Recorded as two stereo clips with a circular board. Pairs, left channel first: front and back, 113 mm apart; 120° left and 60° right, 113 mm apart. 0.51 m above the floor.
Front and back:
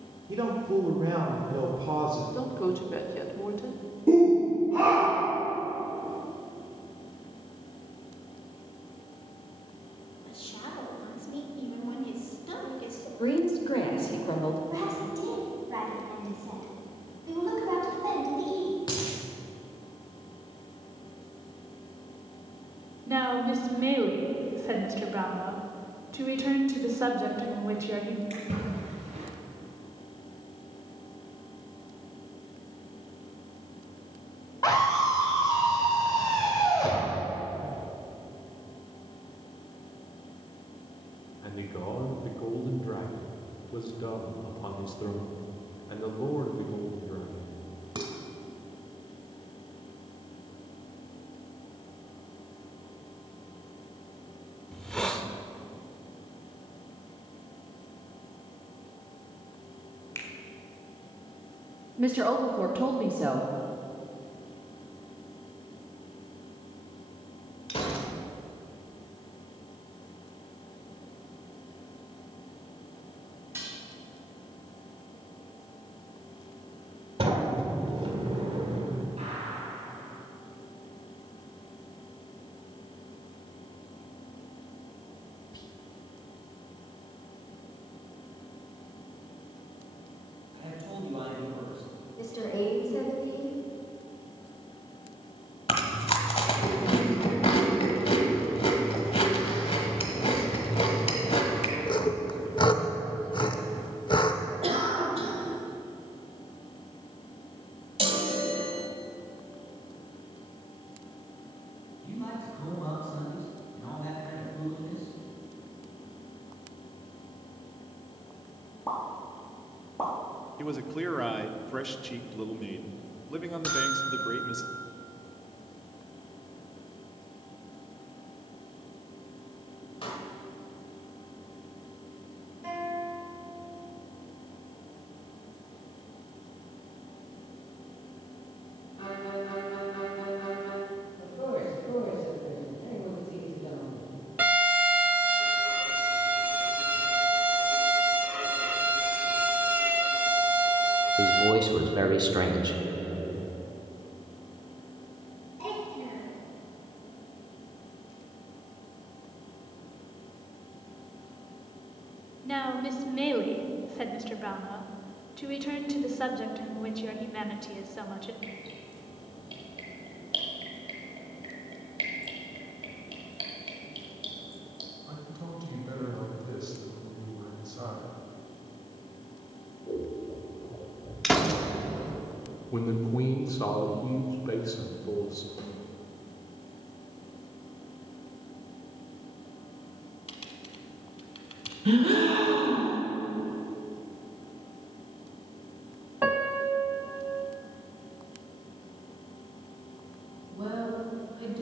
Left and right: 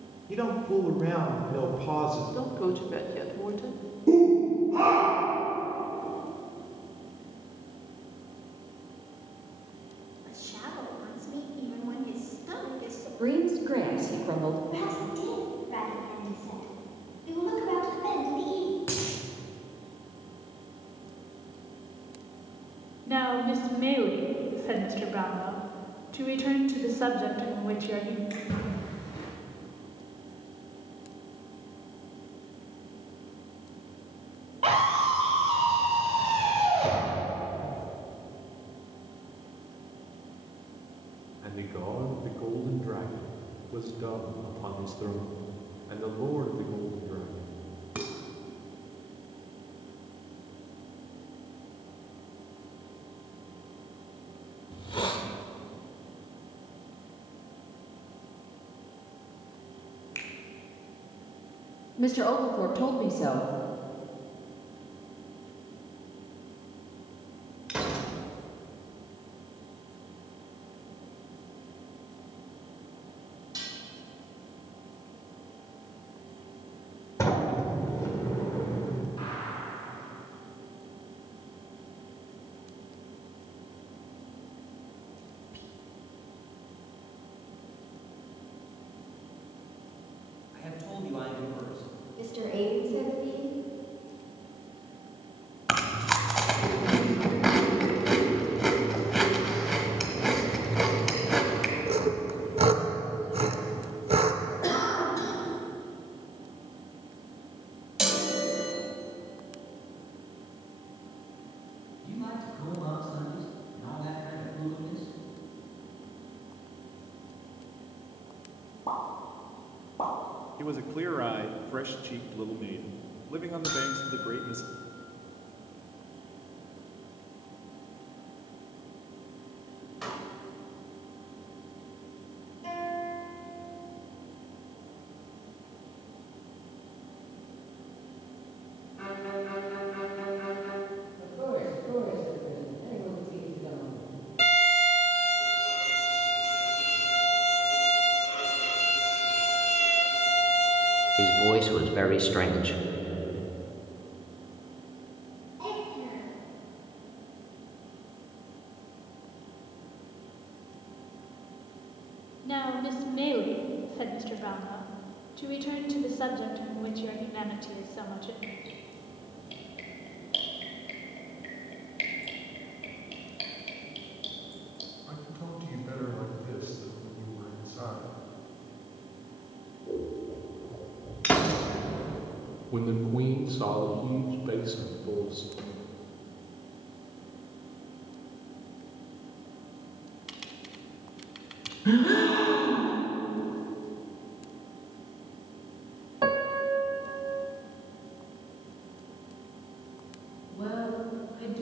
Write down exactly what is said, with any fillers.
You don't fool around with no pauses. Don't go to bed yet, Morton. A shadow haunts me even when his stomach is... Green's grass, he grumbled. Perhaps it did, Rabbit Andy said. We will look around the bend to the east. Now, Miss Maylie, said Mister Brownlow, to return to the subject on which you are... And the God of the Golden Dragon was dumb upon his throne, and the Lord of the Golden Dragon. Mister Oglethorpe told me so. Mister Aiden said please. You like to crow about Sundays and all that kind of foolishness? He was a clear-eyed, fresh-cheeked little maiden, living on the banks of the great Mississippi. His voice was very strange. Now, Miss Maylie, said Mister Brownlow, to return to the subject in which your humanity is so much interested. I can talk to you better like this than when we were inside. When the Queen saw a huge basin full of stuff. Well, I do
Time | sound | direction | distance
0.3 | a man speaking | 145° right | 1.0 m
2.3 | a woman speaking | 60° left | 1.0 m
4.1 | a shout | 115° right | 1.2 m
10.2 | a woman speaking | 5° right | 1.6 m
13.2 | a woman speaking | 25° right | 1.5 m
14.7 | a woman speaking | 120° left | 3.5 m
18.9 | a dropped coin | 50° left | 2.5 m
23.1 | a woman speaking | 125° right | 1.4 m
28.3 | a splash | 170° left | 4 m
34.6 | a scream | 55° right | 3.5 m
41.4 | a man speaking | 20° right | 1.2 m
48.0 | dishes clattering | 135° right | 1.4 m
54.7 | a hiss | 85° left | 0.8 m
60.1 | a finger snap | 60° left | 1.4 m
62.0 | a woman speaking | 120° left | 0.8 m
67.7 | a gunshot | 20° left | 1.5 m
73.5 | dishes clattering | 110° right | 2.5 m
77.2 | a sliding door | 175° left | 1.8 m
79.2 | a gunshot | 160° left | 4.5 m
85.5 | whispering | 10° right | 0.8 m
90.5 | a man speaking | 145° right | 2.5 m
92.2 | a woman speaking | 55° right | 2 m
95.7 | chewing | 30° left | 1.3 m
101.9 | sawing | 40° right | 0.7 m
104.6 | a cough | 175° left | 2 m
108.0 | a chime | 145° right | 1.4 m
112.0 | a man speaking | 70° left | 5 m
118.9 | a pop | 80° left | 4.5 m
120.6 | a man speaking | 85° right | 0.7 m
123.6 | a buzzer | 80° left | 2 m
130.0 | a pop | 30° left | 1.8 m
132.6 | a guitar | 110° left | 4.5 m
139.0 | a violin | 40° left | 1.7 m
141.2 | a man speaking | 15° right | 2.5 m
144.4 | a violin | 105° left | 0.5 m
151.2 | a man speaking | 165° right | 0.9 m
155.6 | a child speaking | 5° right | 3.5 m
162.4 | a woman speaking | 85° left | 1.1 m
168.4 | dripping | 145° left | 1.7 m
175.1 | a man speaking | 135° right | 2 m
179.9 | scissors | 60° left | 1.4 m
181.2 | a gunshot | 85° left | 1.3 m
182.7 | a man speaking | 45° right | 0.9 m
185.6 | a snare drum | 25° left | 1.6 m
190.3 | typing on a keyboard | 25° left | 1.0 m
191.8 | a gasp | 175° left | 1.3 m
196.2 | a piano | 110° right | 0.8 m
200.5 | a woman speaking | 140° left | 3.5 m